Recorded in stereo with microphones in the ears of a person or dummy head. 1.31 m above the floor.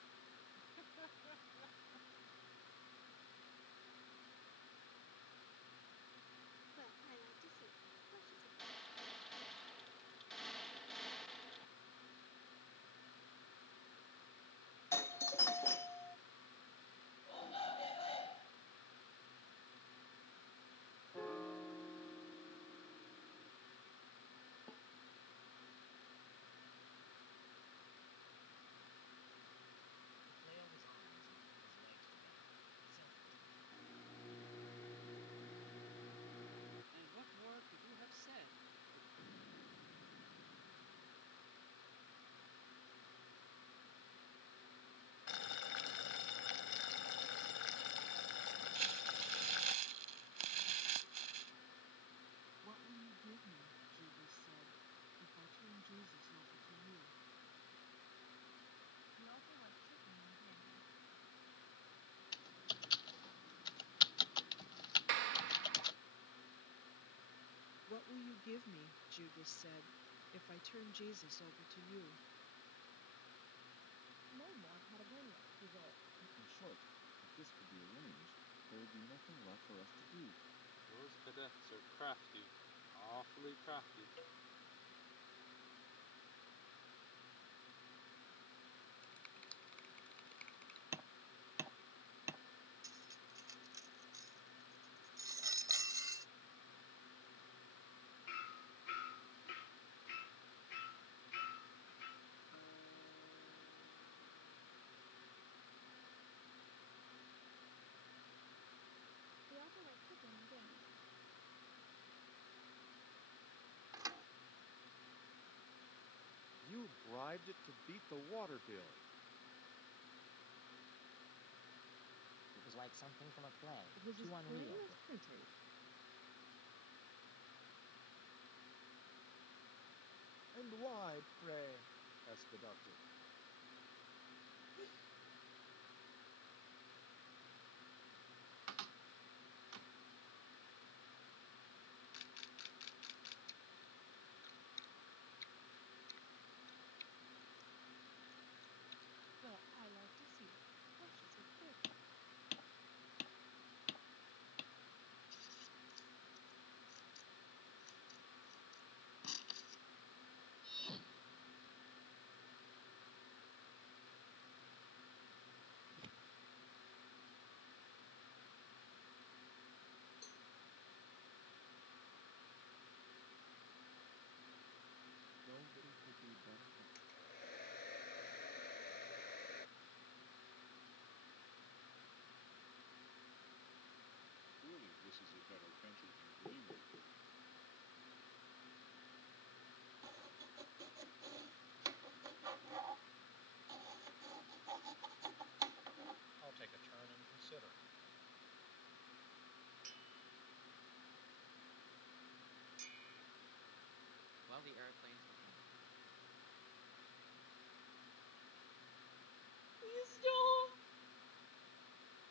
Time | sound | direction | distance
0.6 | laughter | 20° left (ahead or behind) | ?
6.8 | a woman speaking | 45° left (ahead or behind) | ?
8.6 | a gunshot | 5° left (ahead or behind) | ?
14.9 | a doorbell | 10° left (ahead or behind) | ?
17.3 | a shout | 25° left (ahead or behind) | ?
21.1 | a piano | 5° left (ahead or behind) | ?
24.7 | a snare drum | 10° left (ahead or behind) | ?
30.3 | a man speaking | 85° left | ?
33.7 | a microwave | 15° left (ahead or behind) | ?
36.9 | a man speaking | 80° right | ?
39.2 | an explosion | 65° left (ahead or behind) | ?
45.3 | boiling | 60° left (ahead or behind) | ?
48.8 | crumpling | 35° right (ahead or behind) | ?
52.6 | a woman speaking | 25° right (ahead or behind) | ?
59.2 | a woman speaking | 70° left (ahead or behind) | ?
62.3 | typing on a keyboard | 20° left (ahead or behind) | ?
65.1 | a clap | 60° right (ahead or behind) | ?
67.9 | a woman speaking | 45° left (ahead or behind) | ?
74.3 | a woman speaking | 35° right (ahead or behind) | ?
76.4 | a man speaking | 30° left (ahead or behind) | ?
80.9 | a man speaking | 20° left (ahead or behind) | ?
84.2 | a cowbell | 45° left (ahead or behind) | ?
89.0 | a finger snap | 5° left (ahead or behind) | ?
90.9 | hammering | 15° right (ahead or behind) | ?
92.8 | cutlery clinking | 20° right (ahead or behind) | ?
98.3 | hammering | 60° left (ahead or behind) | ?
102.5 | a guitar | 70° left (ahead or behind) | ?
109.5 | a woman speaking | 40° right (ahead or behind) | ?
113.9 | a thud | 20° right (ahead or behind) | ?
116.6 | a man speaking | 5° left (ahead or behind) | ?
122.5 | a man speaking | 15° left (ahead or behind) | ?
124.0 | a woman speaking | 70° right (ahead or behind) | ?
130.5 | a man speaking | 15° left (ahead or behind) | ?
134.8 | a sneeze | 50° left (ahead or behind) | ?
138.7 | a cupboard door | 75° right (ahead or behind) | ?
142.1 | a camera shutter | 70° left (ahead or behind) | ?
143.5 | chewing | 20° left (ahead or behind) | ?
149.4 | a woman speaking | 35° right (ahead or behind) | ?
151.8 | hammering | 45° left (ahead or behind) | ?
155.3 | scissors | 80° left | ?
160.6 | a thud | 5° left (ahead or behind) | ?
165.9 | tearing paper | 25° right (ahead or behind) | ?
170.2 | a cowbell | 55° left (ahead or behind) | ?
175.4 | a man speaking | 65° right (ahead or behind) | ?
176.9 | a hair dryer | 45° left (ahead or behind) | ?
184.6 | a man speaking | 45° left (ahead or behind) | ?
186.4 | knocking | 10° left (ahead or behind) | ?
190.0 | chopping | 15° right (ahead or behind) | ?
196.4 | a man speaking | centre (ahead or behind) | ?
199.8 | a bell | 45° right (ahead or behind) | ?
204.5 | a man speaking | 65° right (ahead or behind) | ?
209.8 | crying | 25° left (ahead or behind) | ?